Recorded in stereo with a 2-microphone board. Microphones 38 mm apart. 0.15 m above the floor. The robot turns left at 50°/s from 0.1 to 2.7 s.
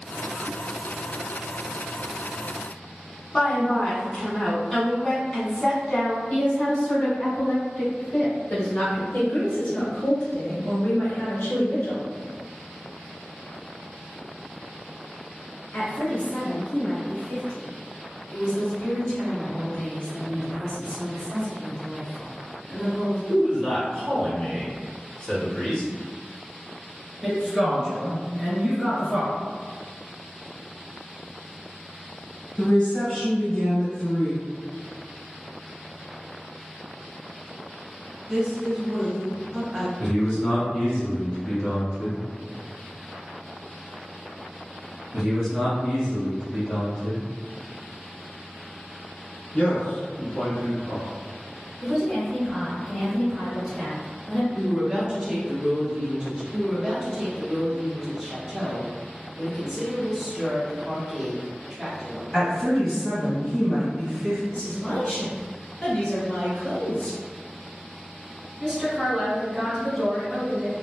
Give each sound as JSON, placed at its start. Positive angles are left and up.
{"t": 3.3, "sound": "a woman speaking", "side_deg": 20, "distance_m": 1.1}
{"t": 6.3, "sound": "a woman speaking", "side_deg": 45, "distance_m": 1.8}
{"t": 9.1, "sound": "a woman speaking", "side_deg": 50, "distance_m": 1.6}
{"t": 15.7, "sound": "a woman speaking", "side_deg": 35, "distance_m": 1.5}
{"t": 18.3, "sound": "a woman speaking", "side_deg": 25, "distance_m": 1.9}
{"t": 23.3, "sound": "a man speaking", "side_deg": 15, "distance_m": 2.0}
{"t": 27.2, "sound": "a man speaking", "side_deg": 0, "distance_m": 1.4}
{"t": 32.6, "sound": "a woman speaking", "side_deg": 40, "distance_m": 1.9}
{"t": 38.3, "sound": "a woman speaking", "side_deg": 0, "distance_m": 1.2}
{"t": 40.0, "sound": "a man speaking", "side_deg": 15, "distance_m": 1.7}
{"t": 45.1, "sound": "a man speaking", "side_deg": 0, "distance_m": 1.1}
{"t": 49.5, "sound": "a man speaking", "side_deg": 30, "distance_m": 1.2}
{"t": 51.8, "sound": "a woman speaking", "side_deg": -5, "distance_m": 1.7}
{"t": 54.5, "sound": "a woman speaking", "side_deg": -10, "distance_m": 1.4}
{"t": 56.5, "sound": "a woman speaking", "side_deg": -15, "distance_m": 1.0}
{"t": 62.3, "sound": "a woman speaking", "side_deg": 5, "distance_m": 1.9}
{"t": 64.5, "sound": "a woman speaking", "side_deg": 40, "distance_m": 1.8}
{"t": 68.6, "sound": "a woman speaking", "side_deg": -25, "distance_m": 1.8}